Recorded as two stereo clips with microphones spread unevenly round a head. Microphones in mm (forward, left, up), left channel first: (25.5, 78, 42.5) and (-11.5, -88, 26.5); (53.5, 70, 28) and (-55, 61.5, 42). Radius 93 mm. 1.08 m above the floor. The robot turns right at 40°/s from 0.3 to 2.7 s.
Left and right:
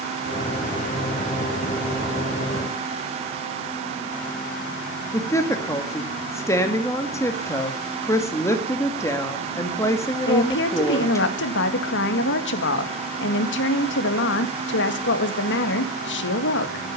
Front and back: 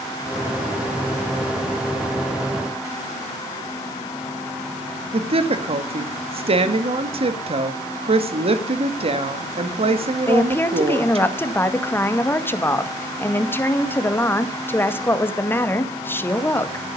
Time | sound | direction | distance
5.1 | a woman speaking | 155° left | 2.5 m
10.3 | a woman speaking | 70° left | 2 m